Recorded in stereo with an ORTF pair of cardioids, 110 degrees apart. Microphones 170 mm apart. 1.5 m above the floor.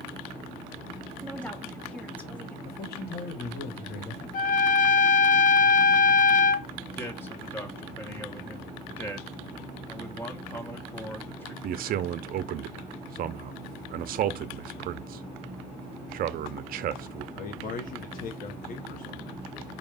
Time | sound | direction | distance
1.2 | a woman speaking | 10° left | 1.7 m
2.6 | a man speaking | 70° left | 1.5 m
4.3 | a trumpet | 55° left | 0.7 m
7.0 | a man speaking | 15° left | 1.1 m
11.6 | a man speaking | 60° right | 0.7 m
17.4 | a man speaking | 60° left | 0.8 m